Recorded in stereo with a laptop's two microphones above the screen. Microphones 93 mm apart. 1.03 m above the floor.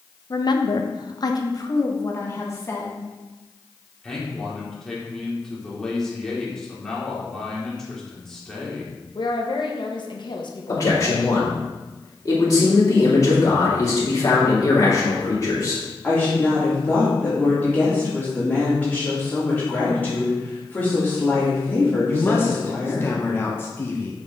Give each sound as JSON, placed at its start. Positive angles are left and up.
{"t": 0.3, "sound": "a woman speaking", "side_deg": 45, "distance_m": 0.5}
{"t": 4.0, "sound": "a man speaking", "side_deg": 5, "distance_m": 2.5}
{"t": 9.2, "sound": "a woman speaking", "side_deg": 55, "distance_m": 1.0}
{"t": 10.7, "sound": "a man speaking", "side_deg": 40, "distance_m": 2.5}
{"t": 16.0, "sound": "a woman speaking", "side_deg": 15, "distance_m": 2.5}
{"t": 22.1, "sound": "a man speaking", "side_deg": 25, "distance_m": 0.7}